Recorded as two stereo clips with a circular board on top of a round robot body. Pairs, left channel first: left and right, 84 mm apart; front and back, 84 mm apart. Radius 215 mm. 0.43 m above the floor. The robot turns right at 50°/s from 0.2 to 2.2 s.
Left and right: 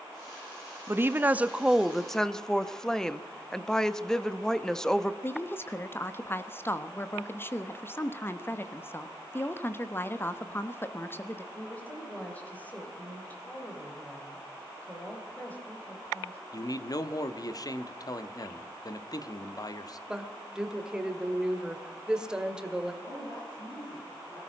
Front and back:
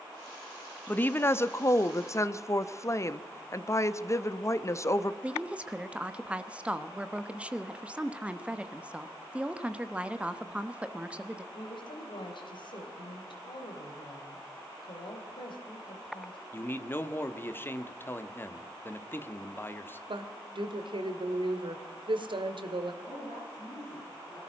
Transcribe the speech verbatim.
But even as a coal that sends forth flame, and by its vivid whiteness over... Leaving his critter to occupy the stall where Broken Shoe had for some time fretted himself, the old hunter glided off upon the footmarks of the... He was obliged to sit in an intolerable warmth, for all present had passed... You need no more be ashamed of telling him than of thinking them by yourself. Duplicated the maneuver, this time to the left. Oh, that's easy.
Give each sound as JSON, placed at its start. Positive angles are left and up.
{"t": 0.9, "sound": "a woman speaking", "azimuth_deg": -55, "distance_m": 1.1}
{"t": 5.2, "sound": "a woman speaking", "azimuth_deg": 120, "distance_m": 1.4}
{"t": 11.5, "sound": "a woman speaking", "azimuth_deg": 20, "distance_m": 3.5}
{"t": 16.5, "sound": "a man speaking", "azimuth_deg": 60, "distance_m": 1.4}
{"t": 20.1, "sound": "a woman speaking", "azimuth_deg": -170, "distance_m": 2.0}
{"t": 23.0, "sound": "a woman speaking", "azimuth_deg": 60, "distance_m": 8.0}